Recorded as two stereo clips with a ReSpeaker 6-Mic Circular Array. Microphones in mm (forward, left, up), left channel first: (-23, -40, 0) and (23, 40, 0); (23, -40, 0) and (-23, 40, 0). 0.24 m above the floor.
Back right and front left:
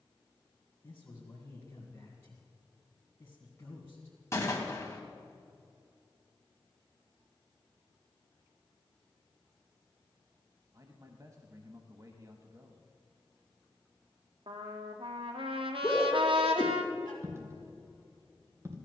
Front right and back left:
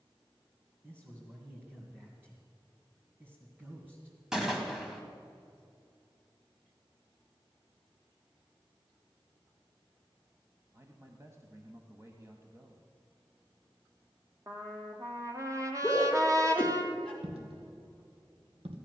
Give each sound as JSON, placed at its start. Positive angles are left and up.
{"t": 0.8, "sound": "a man speaking", "azimuth_deg": -175, "distance_m": 2.5}
{"t": 4.3, "sound": "a gunshot", "azimuth_deg": -155, "distance_m": 2.0}
{"t": 10.7, "sound": "a man speaking", "azimuth_deg": 80, "distance_m": 1.2}
{"t": 14.5, "sound": "a trumpet", "azimuth_deg": 65, "distance_m": 1.4}
{"t": 15.8, "sound": "a shout", "azimuth_deg": -155, "distance_m": 2.5}
{"t": 17.2, "sound": "a dropped coin", "azimuth_deg": 120, "distance_m": 2.5}